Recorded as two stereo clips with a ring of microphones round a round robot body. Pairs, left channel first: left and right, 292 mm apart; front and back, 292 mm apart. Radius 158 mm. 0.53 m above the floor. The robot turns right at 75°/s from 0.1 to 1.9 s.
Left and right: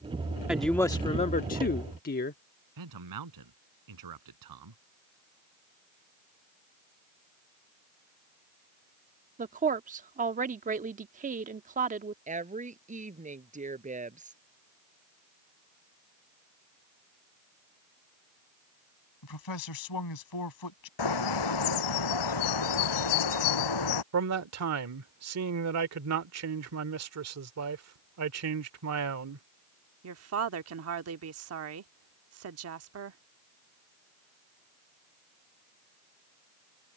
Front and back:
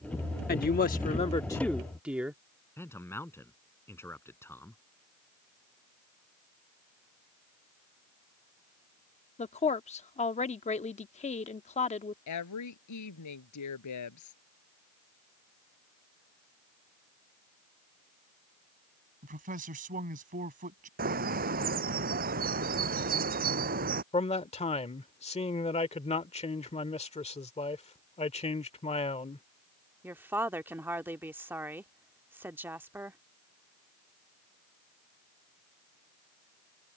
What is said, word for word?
And you must remember, too, dear. Phantom Mountain, interrupted Tom. The corpse, already greatly decayed and clotted with... Every evening, dear Bibbs. The professor swung his four-foot... From that time, seeing that I could not change my mistress's life, I changed my own. Your father can hardly be sorry, said Jasper.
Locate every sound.
0.5 s a woman speaking: 5° right; by 2.4 s 100° left
2.8 s a man speaking: 80° right
9.4 s a woman speaking: 50° right
12.3 s a woman speaking: 25° right
19.2 s a man speaking: 115° left
21.0 s a bird: 115° left
24.1 s a man speaking: 65° right
30.0 s a woman speaking: 100° right